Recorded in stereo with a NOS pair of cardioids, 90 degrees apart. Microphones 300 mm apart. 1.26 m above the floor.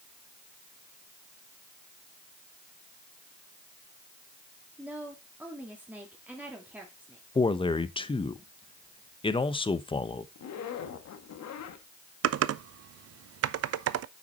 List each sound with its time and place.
4.8 s a woman speaking: 5° right, 2.5 m
7.3 s a man speaking: 15° left, 1.0 m
10.3 s a zipper: 65° left, 1.9 m
12.2 s typing on a keyboard: 55° right, 0.7 m